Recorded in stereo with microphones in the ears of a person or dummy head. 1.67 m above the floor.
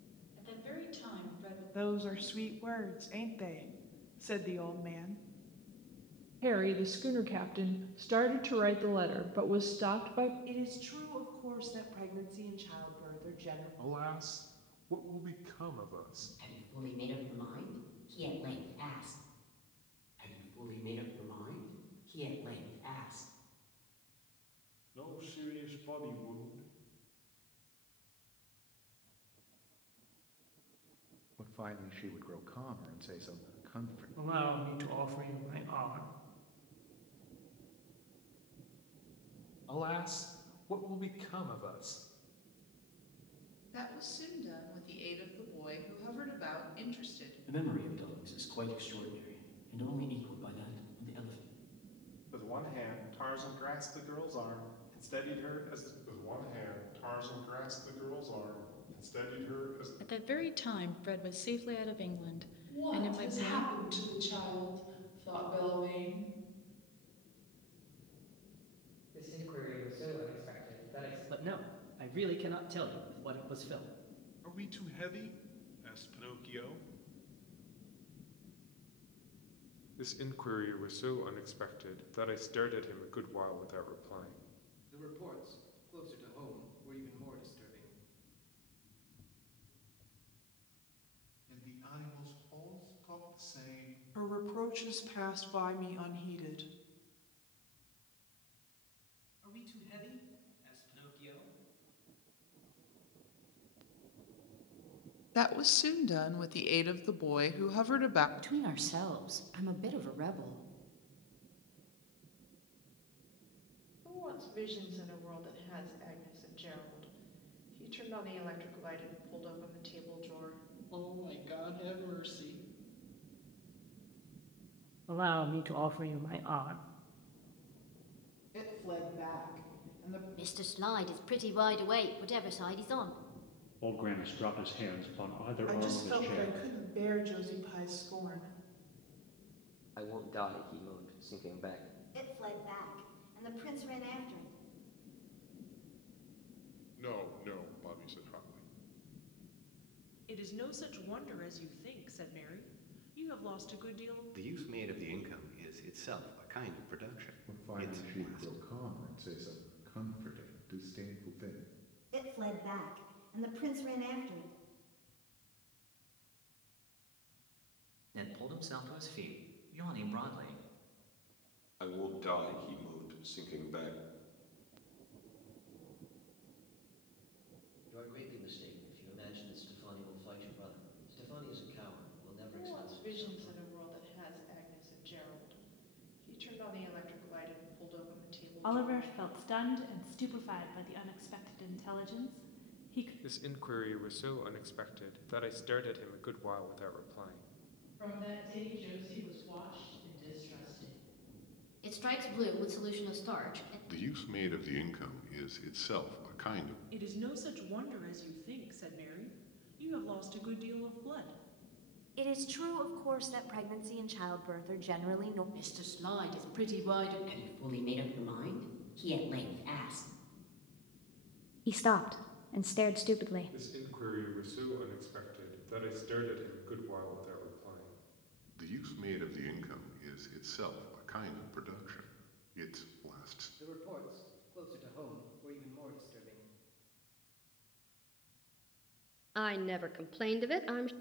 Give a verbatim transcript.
At that very time, Fred... Those are sweet words, ain't they? Said the old man. Harry, the schooner captain, started to write the letter, but was stopped by... It is true, of course, that pregnancy and childbirth are general... Alas, what will become of us? Have you fully made up your mind? He at length asked. Have you fully made up your mind? He at length asked. No serious body wound. But finally she would grow calmer and say something comforting. Allow me to offer you my arm. Alas, what will become of us? That was soon done with the aid of the boy who hovered about, interested. The memory of dogs is quite extraordinary, and only equaled by that of the elephant. With one hand, Tarzan grasped the girl's arm and steadied her as the... With one hand, Tarzan grasped the girl's arm and steadied her as... At that very time, Fred was safely out of England. What and in my has brain... happened to the child? Thought Belvane. This inquiry was so unexpected that I... But no, I really cannot tell you with what it was filled. Are we too heavy? Asked Pinocchio. This inquiry was so unexpected that I stared at him a good while without replying. The reports, closer to home, were even more disturbing. And the animals all talk the same. Her reproaches passed by me unheeded. Are we too heavy? Asked Pinocchio. That was soon done with the aid of the boy who hovered about. Between ourselves, I'm a bit of a rebel. Who wants visions in a world that has Agnes and Gerald? He turned on the electric light and pulled open the table drawer. Oh my God, have mercy. Allow me to offer you my arm. It fled back, and the... Mister Slide is pretty wide awake, whatever side he's on. Old Grannis dropped his hands upon either arm of his chair. I just felt that I couldn't bear Josie Pye's scorn. I won't die, he moaned, sinking back. It fled back, and the prince ran after it. No, no, Bobby said hotly. It is no such wonder as you think, said Mary. You have lost a good deal. The use made of the income is itself a kind of production. But finally she would grow calmer and say some comforting, disdainful thing. It fled back, and the prince ran after it. Ned pulled himself to his feet, yawning broadly. I won't die, he moaned, sinking back. You are greatly mistaken if you imagine that Stefani will fight your brother. Stefani is a coward and will never extend himself. Who wants visions in a world that has Agnes and Gerald? He turned on the electric light and pulled open the table. Oliver felt stunned and stupefied by the unexpected intelligence. He This inquiry was so unexpected that I stared at him a good while without replying. From that day, Josie was washed and distrusting. It strikes blue with solution of starch. The use made of the income is itself a kind of... It is no such wonder as you think, said Mary. You have lost a good deal of blood. It is true, of course, that pregnancy and childbirth are generally no... Mister Slide is pretty wide. Have you fully made up your mind? He at length asked. He stopped and stared stupidly. This inquiry was so unexpected that I stared at him a good while without replying. The use made of the income is itself a kind of production. It lasts. The reports, closer to home, were even more disturbing. I never complained of it, I'm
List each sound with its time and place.
0.4 s a woman speaking: 35° left (ahead or behind), 6 m
1.7 s a woman speaking: 10° left (ahead or behind), 1.1 m
6.4 s a woman speaking: 15° right (ahead or behind), 0.6 m
10.5 s a woman speaking: 55° right (ahead or behind), 2.0 m
13.8 s a man speaking: 85° right, 0.8 m
16.4 s a woman speaking: 45° left (ahead or behind), 9.5 m
20.2 s a woman speaking: 15° left (ahead or behind), 5.5 m
24.9 s a man speaking: 35° left (ahead or behind), 2.5 m
31.4 s a man speaking: 10° right (ahead or behind), 1.1 m
34.2 s a woman speaking: 55° right (ahead or behind), 1.8 m
39.7 s a man speaking: 25° left (ahead or behind), 1.6 m
43.7 s a woman speaking: 60° left (ahead or behind), 3.5 m
47.5 s a man speaking: 45° left (ahead or behind), 3.5 m
52.3 s a man speaking: 40° left (ahead or behind), 3.5 m
56.1 s a man speaking: 60° left (ahead or behind), 7 m
60.0 s a woman speaking: 45° left (ahead or behind), 1.0 m
62.7 s a woman speaking: 50° left (ahead or behind), 8.5 m
69.1 s a man speaking: 15° left (ahead or behind), 6 m
71.3 s a man speaking: 55° right (ahead or behind), 1.4 m
74.4 s a man speaking: 5° left (ahead or behind), 1.7 m
80.0 s a man speaking: 70° left (ahead or behind), 1.1 m
84.9 s a man speaking: centre (ahead or behind), 4.5 m
91.5 s a man speaking: 40° left (ahead or behind), 3.5 m
94.2 s a woman speaking: 80° left, 1.7 m
99.4 s a man speaking: 45° left (ahead or behind), 7.5 m
105.3 s a woman speaking: 80° left, 0.7 m
108.4 s a woman speaking: 60° right (ahead or behind), 1.2 m
114.0 s a woman speaking: 5° left (ahead or behind), 4 m
120.9 s a woman speaking: 25° left (ahead or behind), 4 m
125.1 s a woman speaking: 15° right (ahead or behind), 0.6 m
128.5 s a woman speaking: 35° left (ahead or behind), 2.5 m
130.4 s a woman speaking: 65° left (ahead or behind), 1.1 m
133.8 s a man speaking: 45° left (ahead or behind), 1.2 m
135.7 s a woman speaking: 50° right (ahead or behind), 2.5 m
140.0 s a man speaking: 15° left (ahead or behind), 1.0 m
142.1 s a woman speaking: 70° left (ahead or behind), 4.5 m
147.0 s a man speaking: 50° left (ahead or behind), 1.3 m
150.3 s a woman speaking: 65° left (ahead or behind), 1.5 m
154.3 s a man speaking: 45° right (ahead or behind), 1.3 m
157.5 s a man speaking: 20° right (ahead or behind), 1.8 m
162.1 s a woman speaking: 70° right (ahead or behind), 2 m
168.1 s a man speaking: 75° right (ahead or behind), 2 m
171.8 s a man speaking: 50° left (ahead or behind), 2.5 m
177.9 s a man speaking: 15° left (ahead or behind), 6.5 m
182.5 s a woman speaking: 30° left (ahead or behind), 4 m
188.6 s a woman speaking: 70° left (ahead or behind), 0.9 m
193.2 s a man speaking: 70° left (ahead or behind), 0.9 m
198.0 s a woman speaking: 45° left (ahead or behind), 9 m
201.8 s a woman speaking: 80° left, 2.5 m
203.9 s a man speaking: 65° left (ahead or behind), 1.1 m
206.9 s a woman speaking: 70° right (ahead or behind), 2.5 m
212.2 s a woman speaking: 60° right (ahead or behind), 1.1 m
215.5 s a woman speaking: 80° right, 2 m
217.3 s a woman speaking: 40° left (ahead or behind), 3.5 m
221.7 s a woman speaking: 15° left (ahead or behind), 0.5 m
223.5 s a man speaking: 55° right (ahead or behind), 2.5 m
228.6 s a man speaking: 70° right (ahead or behind), 1.6 m
233.6 s a man speaking: 5° right (ahead or behind), 2.5 m
239.3 s a woman speaking: 5° right (ahead or behind), 0.5 m